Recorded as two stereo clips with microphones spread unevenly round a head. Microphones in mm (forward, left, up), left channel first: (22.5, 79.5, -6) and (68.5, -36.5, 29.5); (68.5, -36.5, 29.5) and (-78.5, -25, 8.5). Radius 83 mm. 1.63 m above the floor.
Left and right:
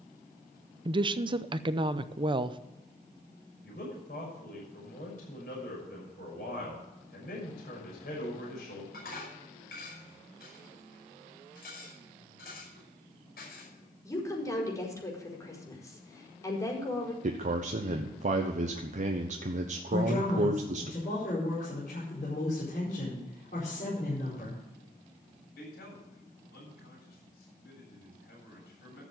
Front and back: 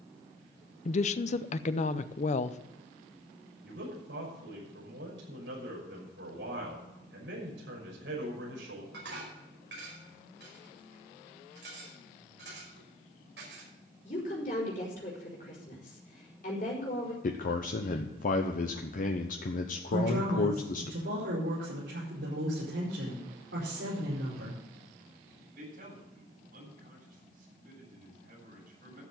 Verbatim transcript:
Conditions of economic wealth. He looked thoughtfully from one to another of them for a while, and then he turned his head over his shoulder. You come down to Guestwick for the Christmas, and then go over. Kit Carson and five of his companions commenced crawling towards the store. The smaller works have attracted the most attention are seven in number. They tell him he unconsciously spit into his hemorrhage for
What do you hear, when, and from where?
0.8 s a woman speaking: 35° right, 0.7 m
3.6 s a man speaking: 155° left, 6 m
8.9 s dishes clattering: 150° left, 5.5 m
14.1 s a woman speaking: 45° left, 4.5 m
17.2 s a man speaking: 40° right, 1.0 m
19.9 s a woman speaking: 160° left, 5 m
25.6 s a man speaking: 130° left, 7.5 m